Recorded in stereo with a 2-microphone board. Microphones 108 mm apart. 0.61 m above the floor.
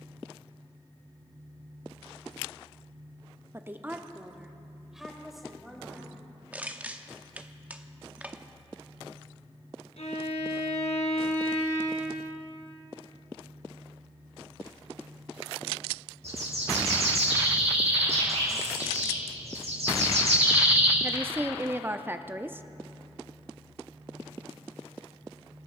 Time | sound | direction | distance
3.5 | a woman speaking | 25° right (ahead or behind) | 0.7 m
6.5 | crushing | 15° right (ahead or behind) | 0.7 m
10.0 | a violin | 75° left (ahead or behind) | 3 m
16.2 | a bird | 75° right (ahead or behind) | 4.5 m
21.0 | a woman speaking | 20° right (ahead or behind) | 0.5 m